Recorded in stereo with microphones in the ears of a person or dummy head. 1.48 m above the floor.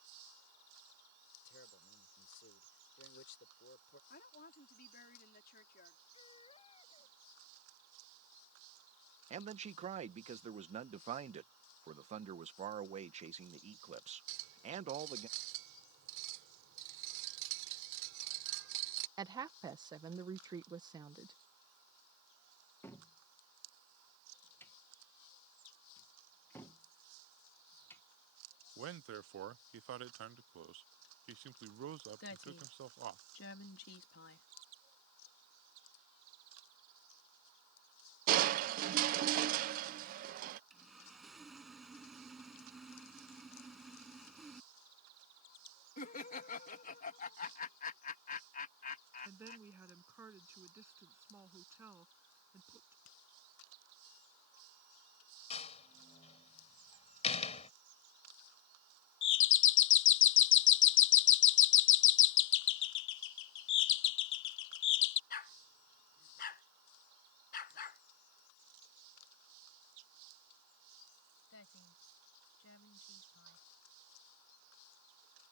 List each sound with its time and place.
1.4 s a man speaking: 70° left (ahead or behind)
4.1 s a woman speaking: 55° left (ahead or behind)
6.1 s a baby crying: 40° left (ahead or behind)
9.3 s a man speaking: 40° right (ahead or behind)
14.3 s a clink: 75° right (ahead or behind)
19.2 s a woman speaking: 20° right (ahead or behind)
22.8 s a cupboard door: 15° left (ahead or behind)
28.8 s a man speaking: 75° right (ahead or behind)
32.2 s a woman speaking: 75° left (ahead or behind)
38.3 s crushing: 50° right (ahead or behind)
40.7 s sawing: centre (ahead or behind)
46.0 s laughter: 50° left (ahead or behind)
49.2 s a woman speaking: 10° right (ahead or behind)
53.0 s a finger snap: 80° left
55.5 s a door slam: 35° left (ahead or behind)
59.2 s a doorbell: 70° left (ahead or behind)
65.3 s a dog barking: 55° left (ahead or behind)
71.5 s a woman speaking: 80° left